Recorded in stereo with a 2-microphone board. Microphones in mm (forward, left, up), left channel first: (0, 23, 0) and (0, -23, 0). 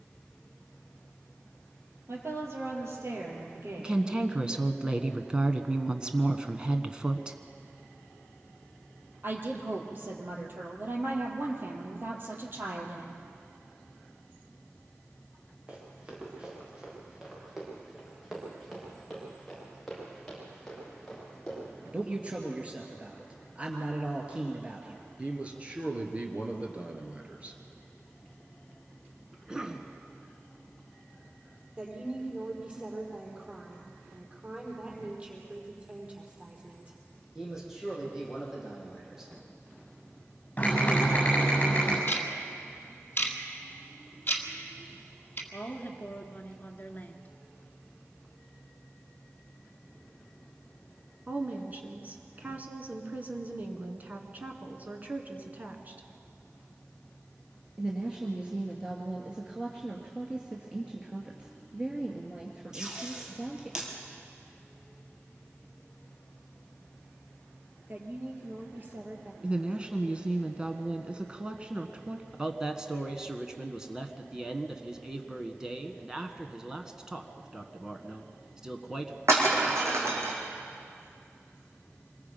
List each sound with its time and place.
2.1 s a woman speaking: 70° right (ahead or behind), 4.5 m
3.8 s a woman speaking: 20° right (ahead or behind), 1.1 m
9.2 s a woman speaking: 45° right (ahead or behind), 3.5 m
15.7 s running footsteps: 25° right (ahead or behind), 7.5 m; by 21.6 s 10° left (ahead or behind), 13.5 m
21.9 s a man speaking: 25° right (ahead or behind), 2 m
25.2 s a man speaking: 25° right (ahead or behind), 2.5 m
29.3 s a cough: 15° right (ahead or behind), 1.9 m
31.8 s a woman speaking: 25° right (ahead or behind), 4.5 m
37.4 s a man speaking: 10° right (ahead or behind), 7.5 m
40.6 s typing on a keyboard: 30° left (ahead or behind), 7.5 m
42.1 s ticking: 40° left (ahead or behind), 1.9 m
45.5 s a woman speaking: 35° left (ahead or behind), 1.9 m
51.3 s a woman speaking: 35° right (ahead or behind), 2.0 m
57.8 s a woman speaking: 20° right (ahead or behind), 2.0 m
62.7 s tape being pulled: 15° right (ahead or behind), 4 m
67.9 s a woman speaking: 40° right (ahead or behind), 2.5 m
69.4 s a woman speaking: 20° right (ahead or behind), 1.2 m
72.3 s a man speaking: 15° right (ahead or behind), 1.4 m
79.3 s breaking glass: 75° right (ahead or behind), 4.5 m